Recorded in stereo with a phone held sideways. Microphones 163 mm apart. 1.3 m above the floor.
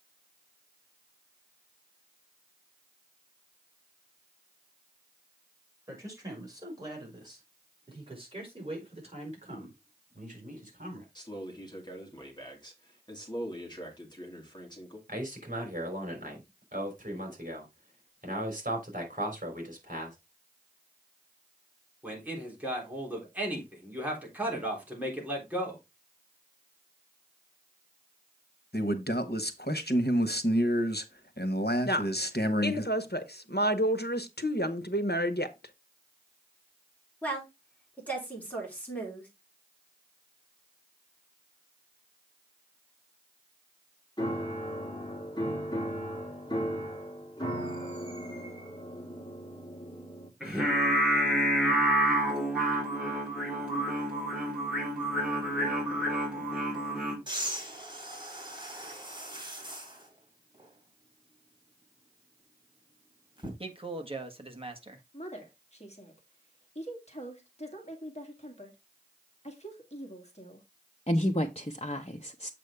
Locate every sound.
5.9 s a man speaking: 20° right (ahead or behind), 5.5 m; by 11.1 s 55° right (ahead or behind), 4.5 m
11.2 s a man speaking: 25° left (ahead or behind), 2.5 m
15.1 s a man speaking: 55° right (ahead or behind), 3.5 m
22.0 s a man speaking: 10° right (ahead or behind), 3.5 m
28.7 s a man speaking: 80° left, 1.1 m
31.9 s a woman speaking: 85° left, 1.0 m
37.2 s a woman speaking: 10° left (ahead or behind), 4 m
44.2 s a piano: 25° left (ahead or behind), 3 m
50.4 s singing: 5° right (ahead or behind), 4 m
57.3 s breathing: 30° right (ahead or behind), 2.5 m
63.6 s a man speaking: 35° right (ahead or behind), 1.4 m
65.1 s a woman speaking: 40° left (ahead or behind), 1.9 m
71.1 s a woman speaking: 40° left (ahead or behind), 0.7 m